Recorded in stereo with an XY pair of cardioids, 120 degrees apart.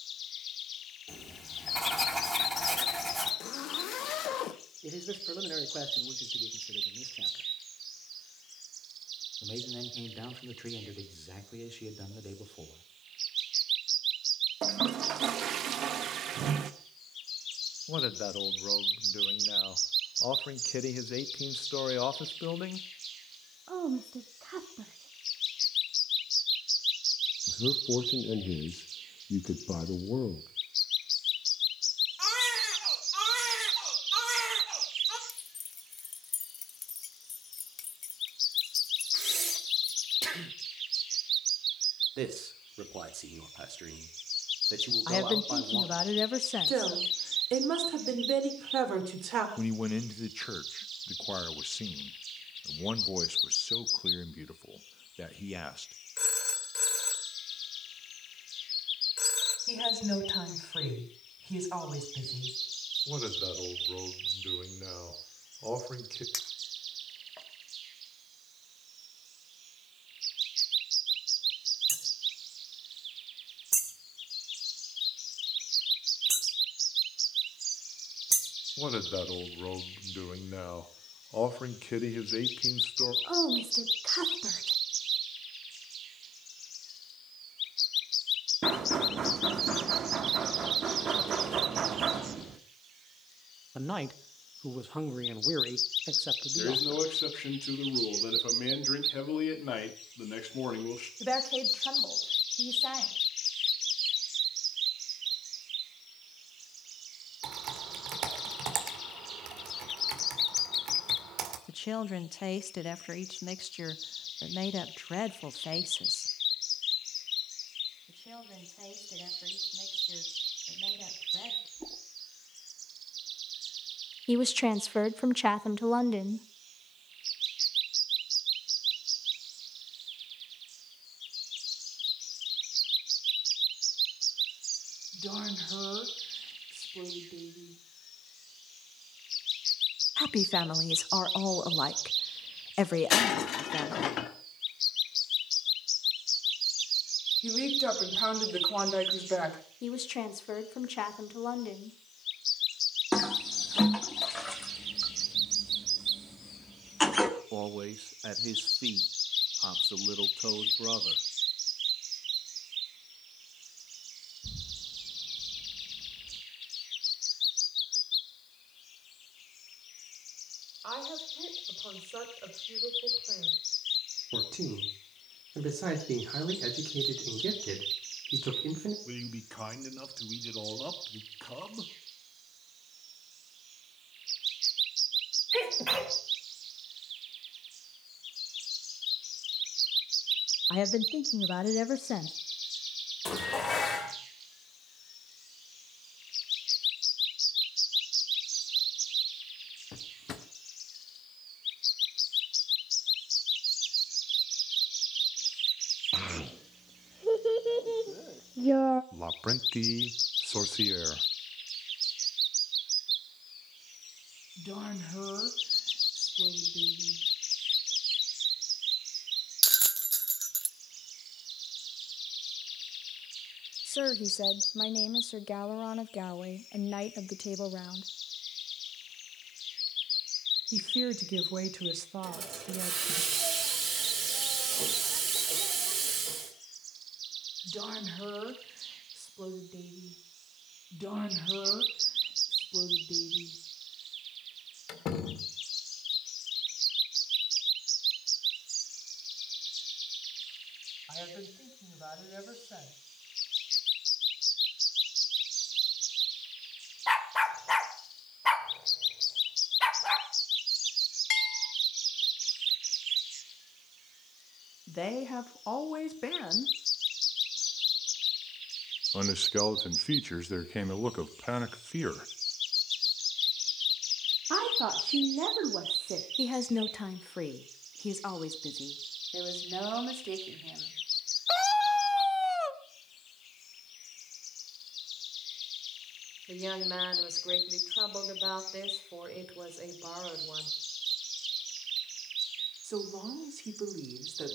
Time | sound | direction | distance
1.1 | writing | 5° right | 5.5 m
3.4 | a zipper | 65° left | 1.3 m
4.8 | a man speaking | 30° right | 2 m
9.4 | a man speaking | straight ahead | 3.5 m
14.6 | a toilet flushing | 60° right | 1.1 m
17.9 | a man speaking | 70° left | 1.0 m
23.7 | a woman speaking | 40° right | 1.4 m
27.5 | a man speaking | 35° left | 1.1 m
32.2 | a baby crying | 15° right | 3 m
35.3 | keys jangling | 35° left | 1.3 m
39.1 | breathing | 30° right | 1.6 m
42.2 | a man speaking | 65° right | 1.9 m
45.1 | a woman speaking | 35° left | 1.1 m
46.7 | a woman speaking | 60° right | 3.5 m
49.6 | a man speaking | 15° left | 1.0 m
56.2 | a phone ringing | 30° left | 3 m
59.7 | a woman speaking | 10° right | 6 m
63.1 | a man speaking | straight ahead | 3 m
66.3 | a clink | 20° left | 2.5 m
71.9 | hammering | 30° right | 4.5 m
78.8 | a man speaking | 45° left | 1.4 m
83.2 | a woman speaking | 25° right | 2.5 m
88.6 | knocking | 45° right | 1.5 m
93.8 | a man speaking | 5° right | 1.2 m
96.6 | a man speaking | 60° left | 2.5 m
101.2 | a woman speaking | 5° right | 5 m
107.4 | typing on a keyboard | 65° right | 2 m
111.7 | a woman speaking | 50° left | 0.6 m
118.1 | a woman speaking | 10° right | 4.5 m
121.8 | footsteps | 15° right | 6 m
124.3 | a woman speaking | straight ahead | 0.7 m
135.1 | a woman speaking | 50° right | 3 m
140.2 | a woman speaking | 40° left | 1.0 m
143.1 | breaking glass | 55° left | 1.3 m
147.4 | a woman speaking | 5° right | 5.5 m
149.8 | a woman speaking | 60° left | 2 m
153.1 | a toilet flushing | straight ahead | 1.7 m
157.5 | a man speaking | 70° right | 0.7 m
164.4 | a bird | 10° right | 0.9 m
170.8 | a woman speaking | 50° right | 4 m
174.3 | a man speaking | 50° right | 2.5 m
179.1 | a man speaking | 5° right | 2 m
185.5 | a sneeze | straight ahead | 5 m
190.7 | a woman speaking | 60° left | 0.5 m
193.2 | dishes clattering | 30° left | 3 m
199.9 | a drawer | 55° left | 1.4 m
206.1 | a child speaking | 10° right | 0.7 m
209.1 | a man speaking | 5° right | 0.8 m
214.6 | a woman speaking | 30° left | 2 m
219.6 | a bell | 20° right | 0.5 m
223.8 | a woman speaking | 60° left | 0.5 m
230.7 | a woman speaking | 65° right | 1.1 m
232.2 | a hiss | 50° right | 4 m
237.6 | a woman speaking | 20° right | 4 m
240.9 | a woman speaking | 5° left | 2 m
244.9 | a door slam | 65° left | 1.7 m
251.1 | a woman speaking | 10° right | 6 m
257.1 | a dog barking | 15° left | 1.5 m
261.3 | a bell | 65° left | 0.9 m
264.9 | a woman speaking | 30° left | 1.5 m
269.1 | a man speaking | straight ahead | 1.1 m
274.5 | a woman speaking | 65° right | 1.6 m
276.4 | a woman speaking | 25° left | 1.9 m
279.3 | a woman speaking | 55° right | 3 m
281.5 | a scream | 10° left | 1.2 m
286.5 | a woman speaking | 30° right | 3.5 m
292.8 | a woman speaking | 45° right | 3.5 m